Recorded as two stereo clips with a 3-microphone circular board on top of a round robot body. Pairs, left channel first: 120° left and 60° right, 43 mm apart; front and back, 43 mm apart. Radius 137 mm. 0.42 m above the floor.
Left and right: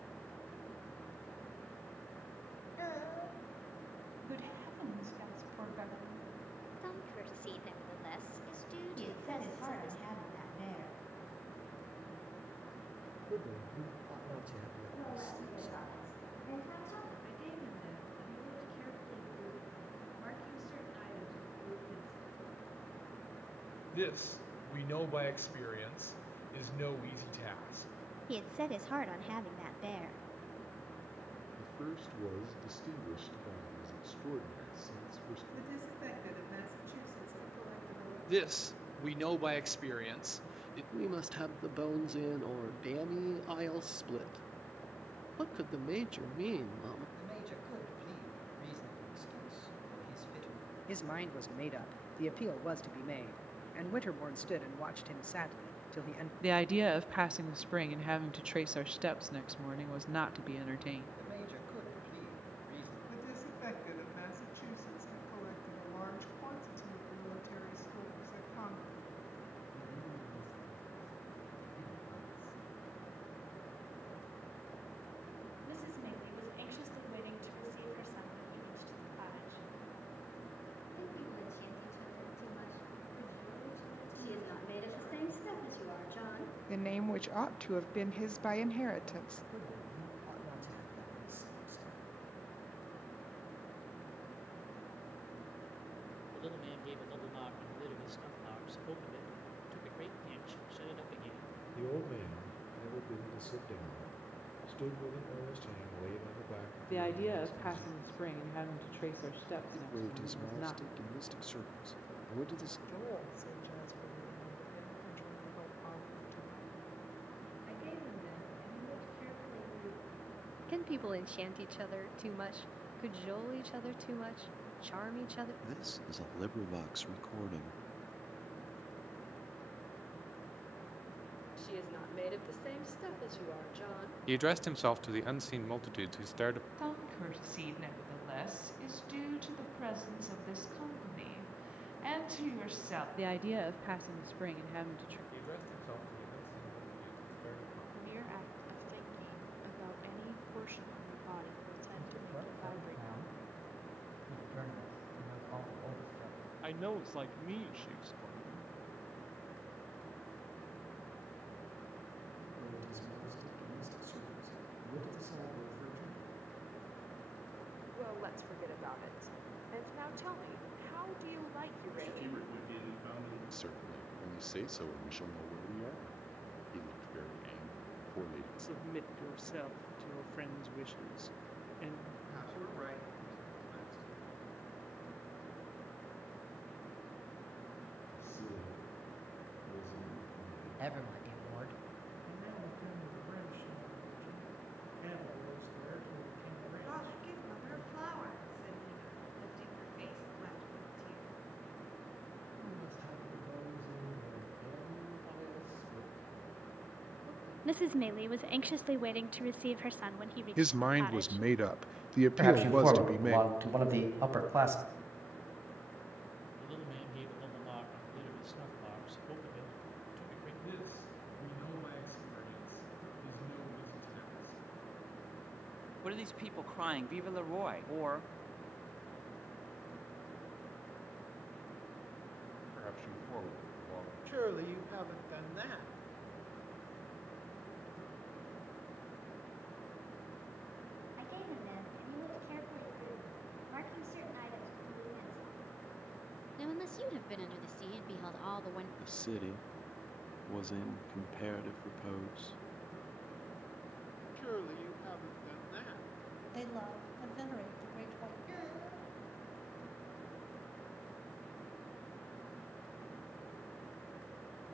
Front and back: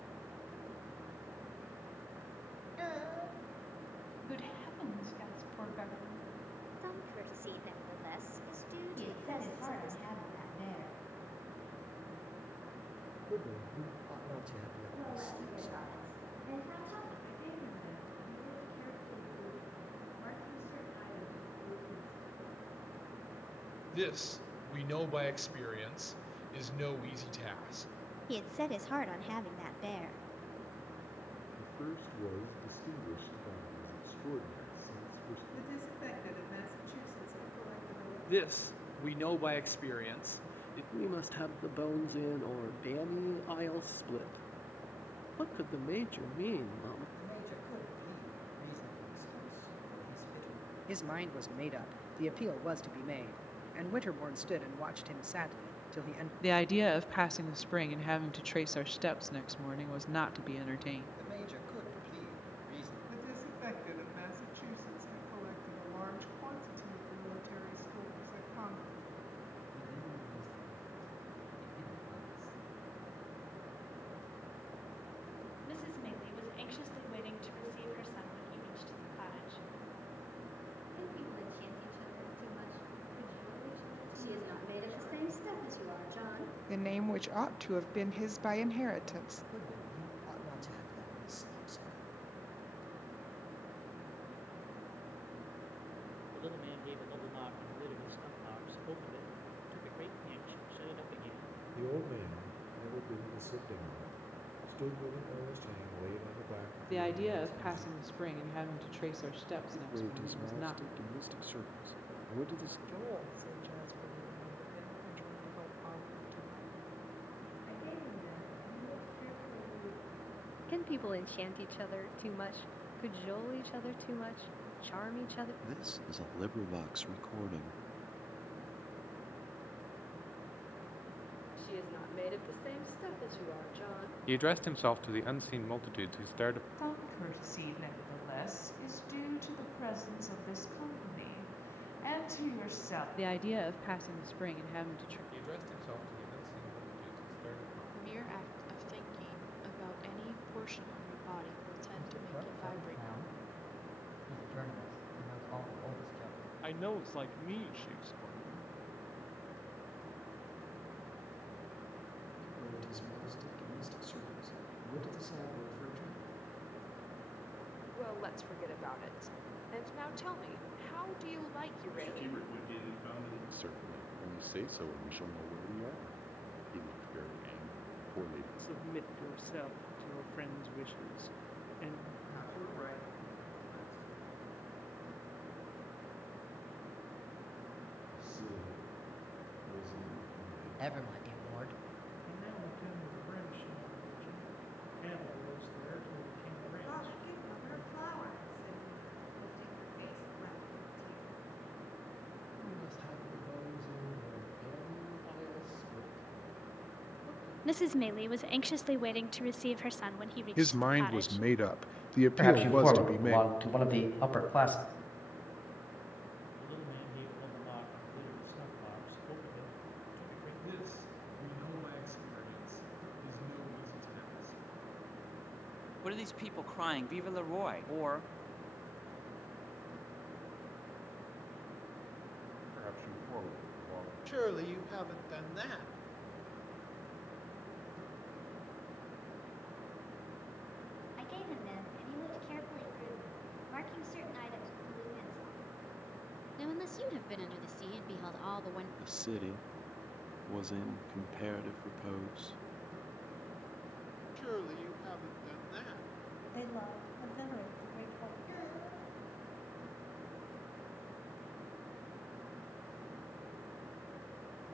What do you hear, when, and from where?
2.8 s a child speaking: 110° left, 3 m
4.2 s a woman speaking: 60° right, 5.5 m
6.8 s a woman speaking: straight behind, 2.5 m
9.0 s a woman speaking: 55° left, 4 m
13.3 s a man speaking: 115° right, 2 m
14.9 s a woman speaking: 130° left, 7.5 m
17.2 s a woman speaking: 25° left, 7.5 m
23.9 s a man speaking: 90° left, 2 m
28.3 s a woman speaking: 90° right, 1.5 m
31.6 s a man speaking: 10° left, 2 m
35.5 s a woman speaking: 30° right, 7 m
38.3 s a man speaking: 20° left, 1.3 m
40.9 s a woman speaking: 5° left, 1.1 m
47.2 s a man speaking: 10° left, 5 m
50.9 s a man speaking: 140° left, 1.4 m
56.4 s a woman speaking: 60° right, 0.9 m
61.2 s a man speaking: 110° right, 4 m
63.1 s a woman speaking: 145° left, 4 m
69.7 s a man speaking: 80° left, 4.5 m
75.7 s a woman speaking: 65° right, 5 m
81.0 s a woman speaking: 130° left, 7 m
84.2 s a woman speaking: 160° left, 5.5 m
86.7 s a woman speaking: 105° left, 1.1 m
89.5 s a man speaking: 90° right, 4.5 m
96.3 s a man speaking: 145° right, 2 m
101.8 s a man speaking: straight behind, 2.0 m
106.9 s a woman speaking: 95° left, 1.7 m
109.7 s a man speaking: 175° right, 1.0 m
112.9 s a woman speaking: 140° left, 2.5 m
117.7 s a woman speaking: straight ahead, 10 m
120.7 s a woman speaking: 15° right, 1.1 m
125.6 s a man speaking: 145° right, 0.7 m
131.6 s a woman speaking: 50° left, 3 m
134.3 s a man speaking: 25° left, 0.9 m
136.8 s a woman speaking: straight ahead, 4.5 m
143.2 s a woman speaking: 45° right, 0.9 m
145.3 s a man speaking: 95° left, 3 m
147.9 s a woman speaking: 80° right, 1.8 m
152.0 s a man speaking: 90° right, 4.5 m
156.6 s a man speaking: 25° right, 0.8 m
162.4 s a man speaking: 75° right, 7 m
167.9 s a woman speaking: 75° right, 2.0 m
171.9 s a man speaking: 45° right, 7.5 m
173.5 s a man speaking: 170° right, 1.4 m
178.6 s a woman speaking: 50° left, 1.2 m
182.2 s a man speaking: 20° left, 7 m
188.1 s a man speaking: 110° left, 8.5 m
190.8 s a man speaking: 110° right, 3 m
192.3 s a man speaking: 45° right, 7 m
196.9 s a woman speaking: 15° left, 8 m
202.6 s a woman speaking: 75° right, 4 m
207.7 s a woman speaking: 85° right, 1.0 m
210.6 s a man speaking: 20° right, 0.7 m
212.4 s a man speaking: 55° right, 4.5 m
216.6 s a man speaking: 25° left, 4.5 m
220.6 s a man speaking: 160° left, 7 m
226.0 s a woman speaking: 95° right, 1.1 m
232.8 s a man speaking: 165° right, 3.5 m
234.3 s a man speaking: 90° right, 3 m
241.2 s a woman speaking: 70° right, 6 m
246.6 s a woman speaking: 65° left, 1.1 m
249.0 s a man speaking: 135° left, 0.8 m
254.4 s a man speaking: 75° left, 1.9 m
256.5 s a woman speaking: 35° left, 3.5 m
258.5 s a child speaking: 10° left, 7 m